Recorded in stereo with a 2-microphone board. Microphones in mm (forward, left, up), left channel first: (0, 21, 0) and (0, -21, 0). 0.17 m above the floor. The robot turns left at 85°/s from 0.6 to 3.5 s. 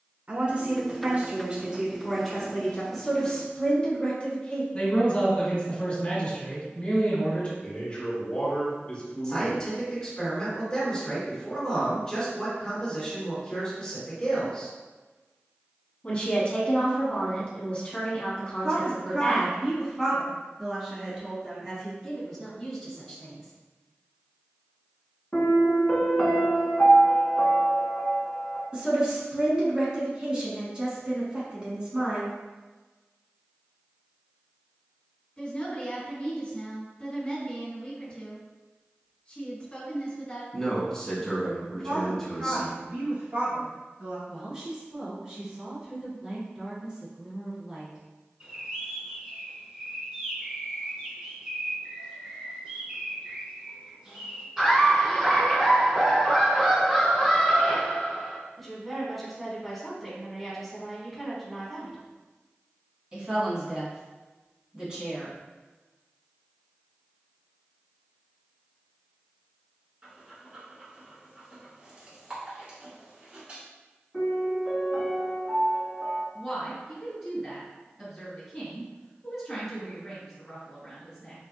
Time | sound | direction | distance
0.3 | a woman speaking | 50° right | 1.2 m
2.9 | a woman speaking | straight behind | 1.2 m
4.7 | a man speaking | 30° left (ahead or behind) | 1.8 m
7.6 | a man speaking | 30° left (ahead or behind) | 1.1 m
9.2 | a man speaking | 15° left (ahead or behind) | 1.8 m
16.0 | a woman speaking | 30° left (ahead or behind) | 1.1 m
18.6 | a woman speaking | 10° right (ahead or behind) | 1.3 m
22.0 | a woman speaking | 5° left (ahead or behind) | 1.2 m
25.3 | a piano | 25° left (ahead or behind) | 0.6 m
28.7 | a woman speaking | 20° right (ahead or behind) | 1.3 m
35.4 | a woman speaking | 25° left (ahead or behind) | 1.8 m
40.5 | a man speaking | 15° left (ahead or behind) | 1.2 m
41.8 | a woman speaking | 40° right (ahead or behind) | 2.0 m
44.3 | a woman speaking | 20° right (ahead or behind) | 1.2 m
48.4 | a bird | 20° right (ahead or behind) | 1.0 m
54.6 | laughter | 15° right (ahead or behind) | 1.6 m
58.6 | a woman speaking | centre (ahead or behind) | 1.0 m
63.1 | a woman speaking | 20° right (ahead or behind) | 1.4 m
70.0 | breathing | 30° right (ahead or behind) | 1.4 m
74.1 | a piano | centre (ahead or behind) | 1.5 m
76.3 | a woman speaking | 5° left (ahead or behind) | 1.3 m